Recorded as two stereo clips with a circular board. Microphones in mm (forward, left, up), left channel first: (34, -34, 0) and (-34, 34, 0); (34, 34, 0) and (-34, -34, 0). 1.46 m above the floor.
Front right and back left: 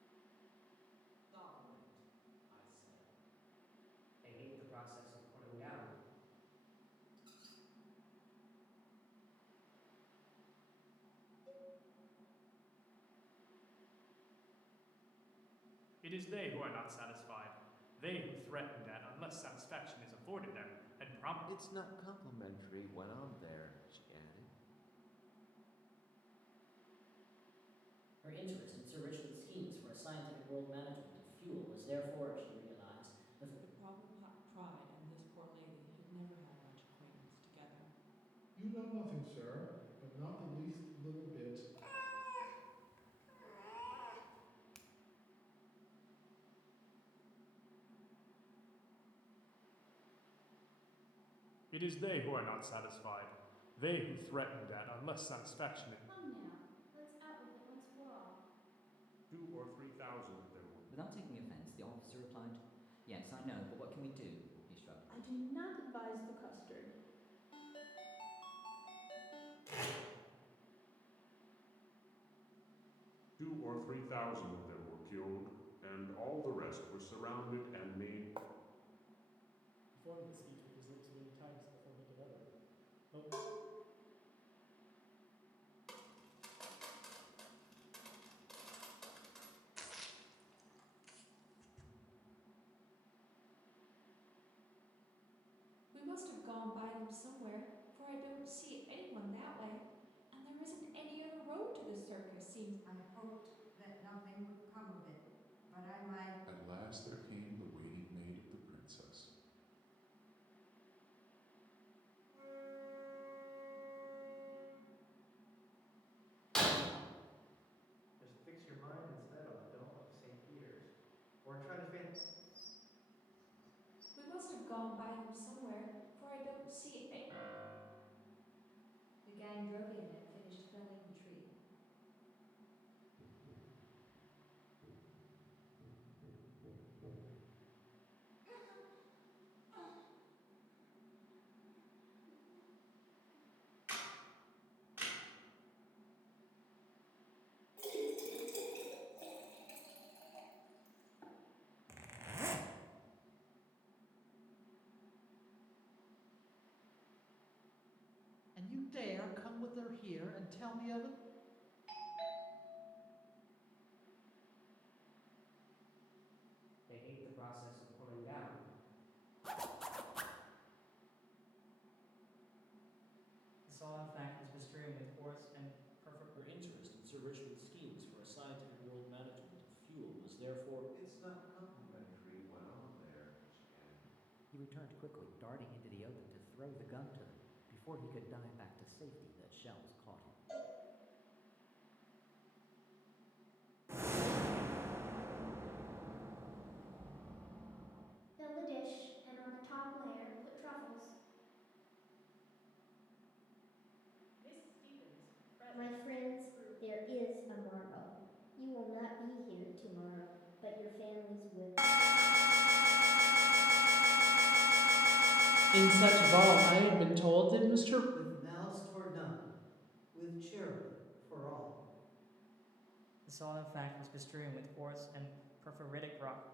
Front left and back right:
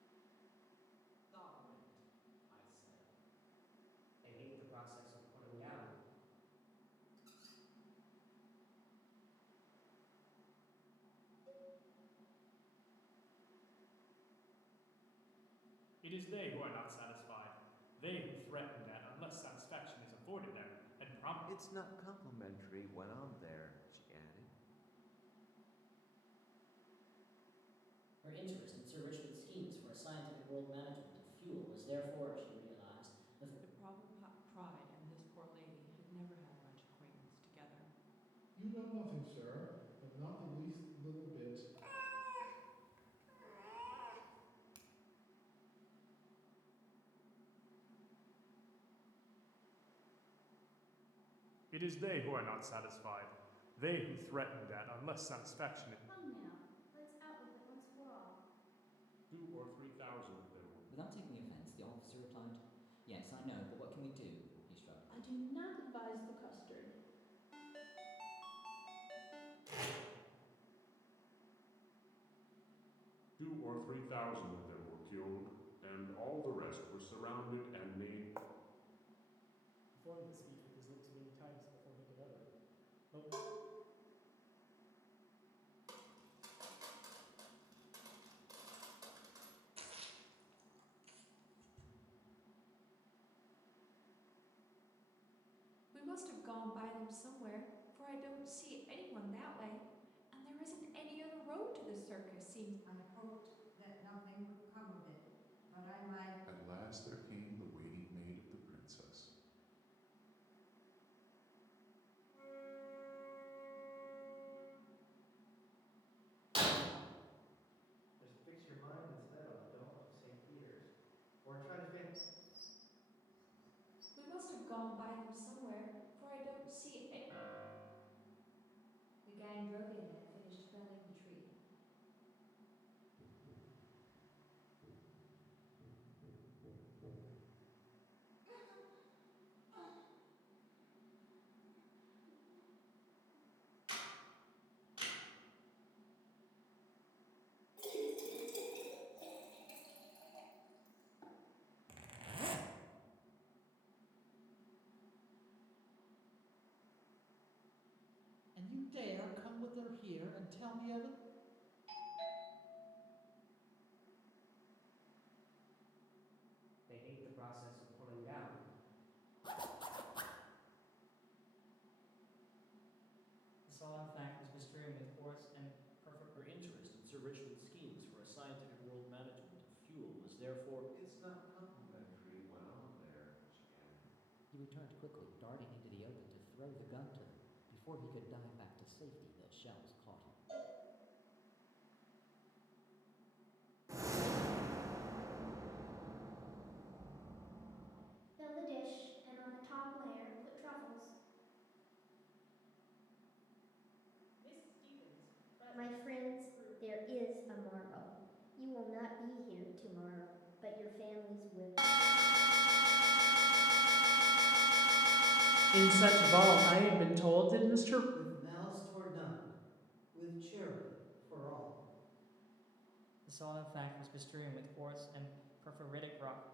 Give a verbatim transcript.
Document, I said. I hate the process of putting out. It is they who are not satisfied. They who threaten that unless satisfaction is afforded them, and prompt— It's not complimentary when I'm there, she added. Her interest in Sir Richard's schemes for a scientific world management of fuel was therefore, she realized, the problem Pride and this poor lady had never had much acquaintance together. You know nothing, sir, but not the least little bit. It is they who are not satisfied. They who threaten that unless satisfaction is— Come now, let's out with it once for all. Two or three thousand of them. Without taking offense, the officer replied, Yes, I know, but what can we do? He shrugged. I do not advise the custard. Two or three thousand of them were killed, and all the rest were surrounded and made— He formed the speech with his lips many times before he developed it. But we must have gone by them somewhere, for I don't see anyone that way, and there isn't any other road to the circus, seems. I hoped that nothing would come of it, but I might— At last there came the waiting maid of the princess. Just fix your mind instead on the dome of Saint Peter's, or try to think. We must have gone by them somewhere, for I don't see any. The gang drove in and finished felling the tree. And you dare come with her here and tell me of it? They hate the process of pulling down. The saw, in fact, was bestrewn with force and perfect. Her interest in Sir Richard's schemes for a scientific world management of fuel was therefore— It's not complimentary when I'm there, she added. He returned quickly, darting into the open to throw the gun to them. Before he could dive back to safety, the shells caught him. Fill the dish, and on the top layer, put truffles. Miss Stevens, my friends, there is a morrow. You will not be here tomorrow, but your families will. In such vault, I had been told that Mister With malice for none, with charity for all. The saw, in fact, was bestrewn with quartz and porphyritic rock.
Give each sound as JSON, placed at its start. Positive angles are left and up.
{"t": 1.3, "sound": "a man speaking", "azimuth_deg": 115, "distance_m": 2.5}
{"t": 4.2, "sound": "a man speaking", "azimuth_deg": -145, "distance_m": 4.0}
{"t": 7.2, "sound": "a squeak", "azimuth_deg": 170, "distance_m": 1.5}
{"t": 11.5, "sound": "a cowbell", "azimuth_deg": -140, "distance_m": 2.0}
{"t": 16.0, "sound": "a man speaking", "azimuth_deg": 50, "distance_m": 1.2}
{"t": 21.5, "sound": "a man speaking", "azimuth_deg": -10, "distance_m": 0.6}
{"t": 28.2, "sound": "a man speaking", "azimuth_deg": -155, "distance_m": 2.5}
{"t": 33.6, "sound": "a woman speaking", "azimuth_deg": 145, "distance_m": 1.4}
{"t": 38.5, "sound": "a man speaking", "azimuth_deg": -140, "distance_m": 4.5}
{"t": 41.7, "sound": "a cat meowing", "azimuth_deg": -85, "distance_m": 1.1}
{"t": 44.8, "sound": "a finger snap", "azimuth_deg": -130, "distance_m": 0.8}
{"t": 51.7, "sound": "a man speaking", "azimuth_deg": -80, "distance_m": 0.7}
{"t": 56.1, "sound": "a woman speaking", "azimuth_deg": 100, "distance_m": 3.0}
{"t": 59.3, "sound": "a man speaking", "azimuth_deg": -165, "distance_m": 1.1}
{"t": 60.9, "sound": "a man speaking", "azimuth_deg": 30, "distance_m": 0.9}
{"t": 65.1, "sound": "a woman speaking", "azimuth_deg": 25, "distance_m": 3.0}
{"t": 67.5, "sound": "a ringtone", "azimuth_deg": -40, "distance_m": 0.7}
{"t": 69.7, "sound": "tape being pulled", "azimuth_deg": -95, "distance_m": 1.7}
{"t": 73.4, "sound": "a man speaking", "azimuth_deg": 5, "distance_m": 1.3}
{"t": 78.4, "sound": "writing", "azimuth_deg": 165, "distance_m": 0.6}
{"t": 80.0, "sound": "a man speaking", "azimuth_deg": 170, "distance_m": 1.6}
{"t": 83.3, "sound": "a bell", "azimuth_deg": -105, "distance_m": 2.5}
{"t": 85.9, "sound": "a dropped coin", "azimuth_deg": -130, "distance_m": 1.4}
{"t": 89.8, "sound": "a splash", "azimuth_deg": -135, "distance_m": 0.9}
{"t": 95.9, "sound": "a woman speaking", "azimuth_deg": 140, "distance_m": 1.9}
{"t": 102.8, "sound": "a woman speaking", "azimuth_deg": -135, "distance_m": 4.5}
{"t": 106.5, "sound": "a man speaking", "azimuth_deg": 170, "distance_m": 1.2}
{"t": 112.3, "sound": "a flute", "azimuth_deg": 95, "distance_m": 1.4}
{"t": 116.5, "sound": "breaking glass", "azimuth_deg": -130, "distance_m": 2.5}
{"t": 118.2, "sound": "a man speaking", "azimuth_deg": 45, "distance_m": 2.5}
{"t": 122.1, "sound": "dishes clattering", "azimuth_deg": -120, "distance_m": 4.0}
{"t": 124.2, "sound": "a woman speaking", "azimuth_deg": -110, "distance_m": 3.5}
{"t": 127.3, "sound": "a piano", "azimuth_deg": 180, "distance_m": 1.8}
{"t": 129.2, "sound": "a woman speaking", "azimuth_deg": -85, "distance_m": 3.0}
{"t": 133.2, "sound": "tapping", "azimuth_deg": 170, "distance_m": 2.0}
{"t": 138.4, "sound": "a gasp", "azimuth_deg": -140, "distance_m": 4.0}
{"t": 143.9, "sound": "a camera shutter", "azimuth_deg": -160, "distance_m": 2.5}
{"t": 147.8, "sound": "a splash", "azimuth_deg": 15, "distance_m": 2.5}
{"t": 151.9, "sound": "a zipper", "azimuth_deg": -160, "distance_m": 0.8}
{"t": 158.6, "sound": "a man speaking", "azimuth_deg": -125, "distance_m": 1.2}
{"t": 161.9, "sound": "a doorbell", "azimuth_deg": -145, "distance_m": 4.5}
{"t": 166.9, "sound": "a man speaking", "azimuth_deg": -80, "distance_m": 1.4}
{"t": 169.4, "sound": "a zipper", "azimuth_deg": 40, "distance_m": 0.7}
{"t": 173.7, "sound": "a man speaking", "azimuth_deg": 70, "distance_m": 1.9}
{"t": 176.3, "sound": "a man speaking", "azimuth_deg": 150, "distance_m": 1.4}
{"t": 180.9, "sound": "a man speaking", "azimuth_deg": -85, "distance_m": 3.5}
{"t": 184.5, "sound": "a man speaking", "azimuth_deg": 25, "distance_m": 0.9}
{"t": 190.5, "sound": "a cowbell", "azimuth_deg": -135, "distance_m": 4.5}
{"t": 193.9, "sound": "a whoosh", "azimuth_deg": -175, "distance_m": 0.5}
{"t": 198.4, "sound": "a woman speaking", "azimuth_deg": -90, "distance_m": 3.0}
{"t": 204.4, "sound": "a woman speaking", "azimuth_deg": 25, "distance_m": 3.0}
{"t": 205.7, "sound": "a woman speaking", "azimuth_deg": -50, "distance_m": 1.0}
{"t": 211.8, "sound": "an alarm", "azimuth_deg": -170, "distance_m": 0.7}
{"t": 215.7, "sound": "a woman speaking", "azimuth_deg": 160, "distance_m": 1.0}
{"t": 218.1, "sound": "a man speaking", "azimuth_deg": -130, "distance_m": 4.0}
{"t": 223.3, "sound": "a man speaking", "azimuth_deg": -170, "distance_m": 0.7}